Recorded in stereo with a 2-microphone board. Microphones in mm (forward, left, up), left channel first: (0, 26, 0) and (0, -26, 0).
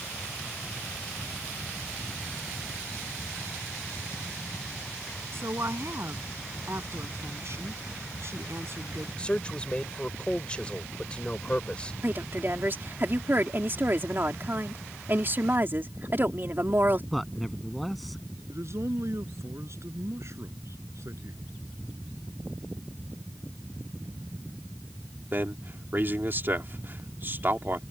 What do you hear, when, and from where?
5.3 s a woman speaking: 55° right (ahead or behind)
9.2 s a man speaking: 20° left (ahead or behind)
12.0 s a woman speaking: 40° right (ahead or behind)
17.1 s a man speaking: centre (ahead or behind)
18.5 s a man speaking: 60° right (ahead or behind)
25.3 s a man speaking: 40° right (ahead or behind)